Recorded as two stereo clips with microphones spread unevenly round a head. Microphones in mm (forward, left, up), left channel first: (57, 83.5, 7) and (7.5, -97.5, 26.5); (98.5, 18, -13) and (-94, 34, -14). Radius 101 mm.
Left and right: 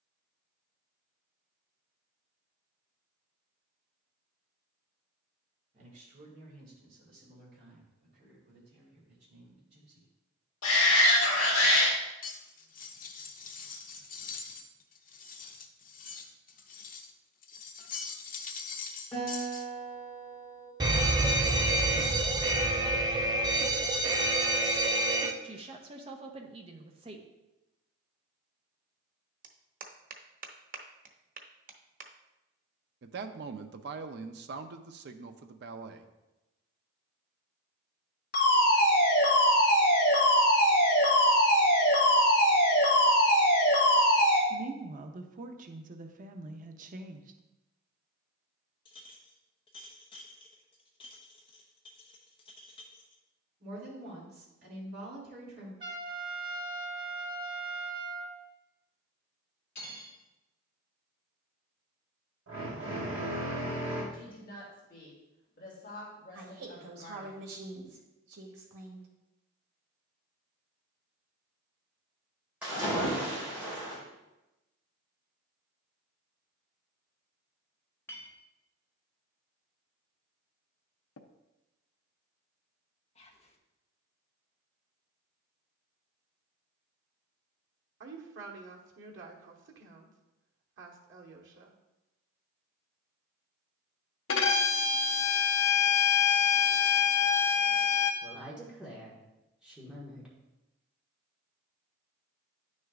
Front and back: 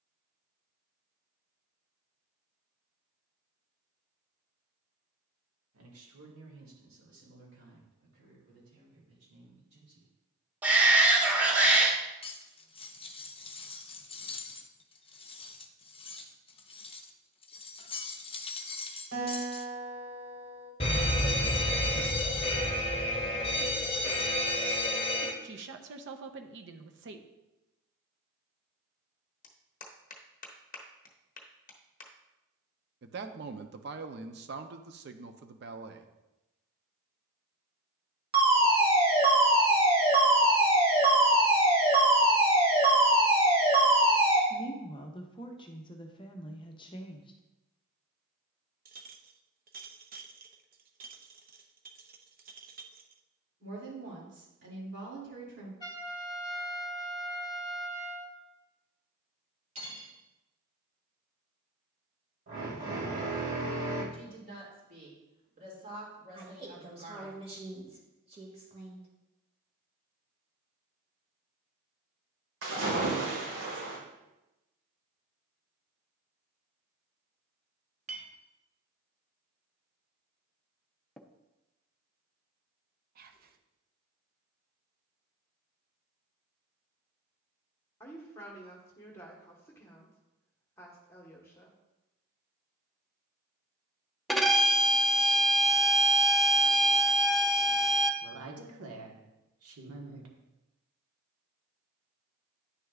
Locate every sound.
5.7 s a man speaking: 160° right, 1.9 m; by 10.1 s 145° right, 4 m
10.6 s a shout: 95° left, 1.7 m
12.2 s cutlery clinking: 45° left, 0.6 m
19.1 s a guitar: 160° left, 3.5 m
20.8 s an alarm: 45° right, 0.8 m
25.4 s a woman speaking: 165° right, 0.8 m
29.4 s a clap: 60° right, 0.9 m
33.0 s a man speaking: 145° right, 0.6 m
38.3 s a fire alarm: 115° left, 2 m
44.5 s a woman speaking: 70° right, 0.7 m
48.9 s a clink: 140° left, 0.8 m
53.6 s a woman speaking: 150° right, 3 m
55.8 s a trumpet: 60° right, 1.2 m
59.8 s cutlery clinking: 120° left, 3 m
62.5 s a drill: 135° right, 3.5 m
64.1 s a woman speaking: 125° left, 2.5 m
66.3 s a woman speaking: 120° right, 2 m
72.6 s a splash: 170° left, 4 m
78.1 s a clink: 155° left, 0.8 m
81.2 s tapping: 80° left, 0.6 m
83.2 s whispering: 140° left, 0.8 m
88.0 s a woman speaking: 85° right, 1.3 m
94.3 s a violin: 85° left, 0.6 m
98.2 s a woman speaking: 170° left, 1.5 m